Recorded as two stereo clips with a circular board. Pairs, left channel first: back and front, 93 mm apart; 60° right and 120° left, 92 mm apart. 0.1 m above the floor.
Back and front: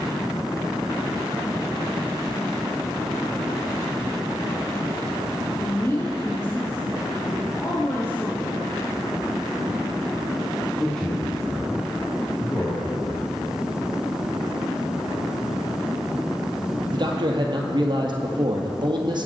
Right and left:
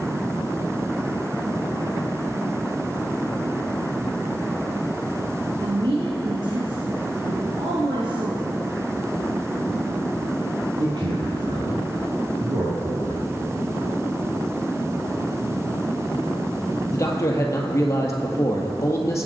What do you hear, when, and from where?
5.6 s a woman speaking: 120° left, 2.5 m
10.8 s a man speaking: 95° left, 3 m
16.9 s a man speaking: 10° right, 1.9 m